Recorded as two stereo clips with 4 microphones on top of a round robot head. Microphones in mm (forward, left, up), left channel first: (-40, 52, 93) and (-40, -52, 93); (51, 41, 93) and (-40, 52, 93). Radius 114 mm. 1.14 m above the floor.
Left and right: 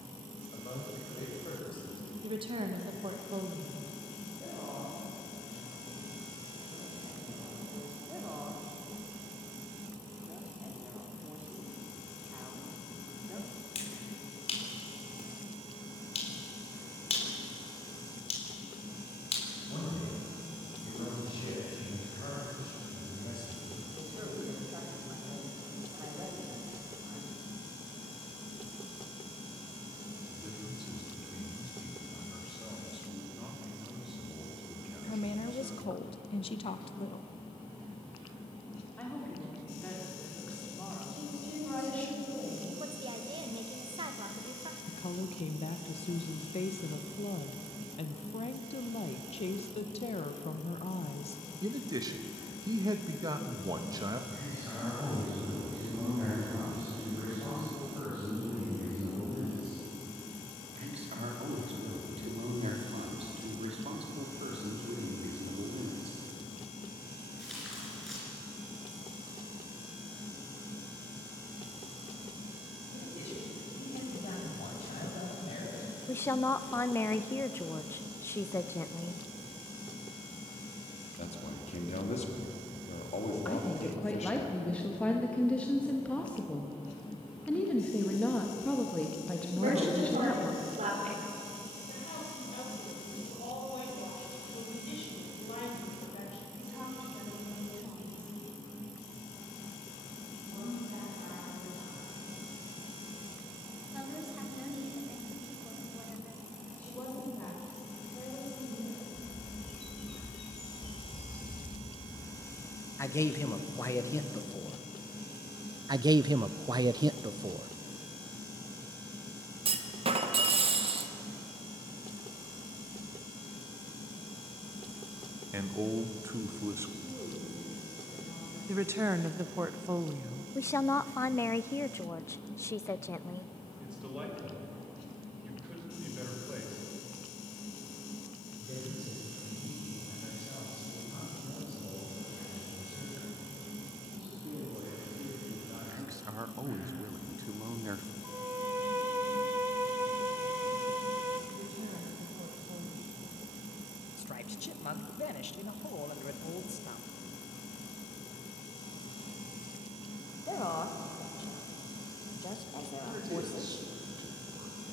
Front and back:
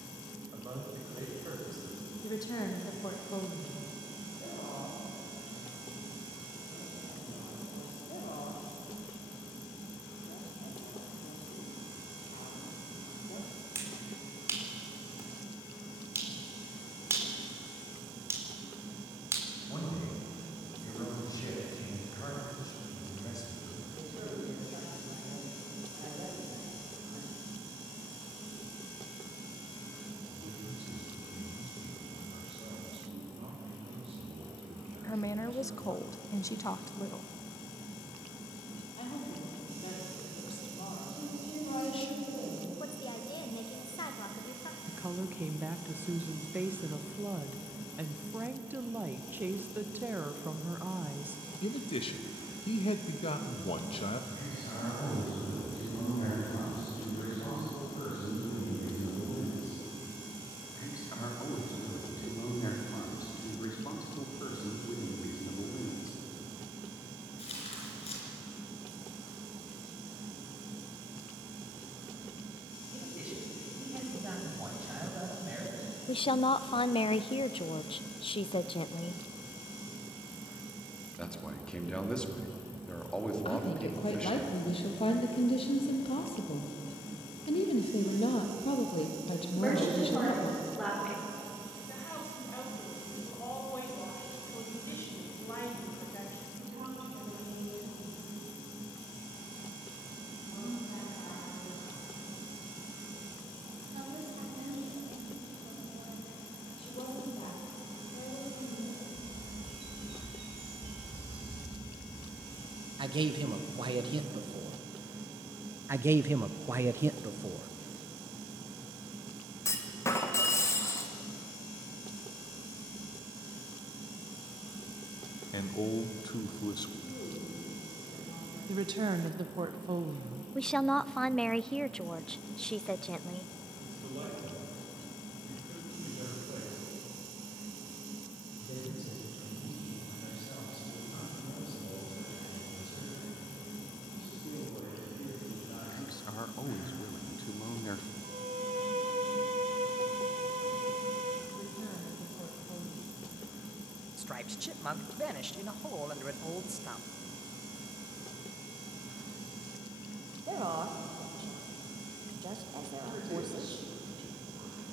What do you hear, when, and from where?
0.5 s a man speaking: 125° left, 5 m
2.2 s a woman speaking: 55° right, 1.7 m
4.4 s a woman speaking: 20° right, 10 m
8.1 s a woman speaking: 10° right, 3 m
13.8 s a finger snap: 110° left, 4 m
19.7 s a man speaking: 45° left, 5.5 m
23.9 s a man speaking: 150° right, 6 m
30.3 s a man speaking: 175° right, 3 m
35.0 s a woman speaking: 50° left, 0.6 m
39.0 s a woman speaking: 10° left, 3.5 m
41.1 s a woman speaking: 50° right, 7 m
42.8 s a woman speaking: 50° right, 1.5 m
44.9 s a woman speaking: 105° left, 1.1 m
51.6 s a man speaking: 30° right, 1.1 m
54.3 s a man speaking: 15° right, 8.5 m
60.8 s a man speaking: 65° right, 3 m
67.4 s tearing paper: straight ahead, 4 m
72.9 s a man speaking: 100° left, 8 m
76.1 s a woman speaking: 20° left, 0.6 m
81.2 s a man speaking: 75° left, 2.5 m
83.5 s a woman speaking: 10° left, 1.5 m
89.5 s a woman speaking: 95° right, 4.5 m
91.9 s a woman speaking: 55° left, 5.5 m
96.6 s a woman speaking: 170° left, 6.5 m
100.4 s a woman speaking: 55° right, 7 m
103.9 s a woman speaking: 175° right, 4.5 m
106.8 s a woman speaking: 15° left, 5.5 m
109.1 s a bird: 175° left, 4.5 m
113.0 s a man speaking: 150° left, 1.2 m
115.9 s a man speaking: 130° right, 0.5 m
119.7 s a clunk: 65° right, 1.3 m
125.5 s a man speaking: 30° right, 1.0 m
127.0 s a woman speaking: 15° right, 4 m
128.7 s a woman speaking: 155° right, 0.8 m
130.6 s a woman speaking: 70° left, 0.6 m
133.8 s a man speaking: 170° right, 6 m
138.6 s a man speaking: 10° left, 5 m
144.1 s a man speaking: 40° right, 3.5 m
145.9 s a man speaking: 40° right, 0.7 m
148.2 s a violin: 160° right, 0.7 m
151.5 s a woman speaking: 70° right, 1.4 m
154.2 s a man speaking: 85° left, 0.8 m
160.5 s a woman speaking: 135° left, 2 m
163.0 s a man speaking: 140° right, 3 m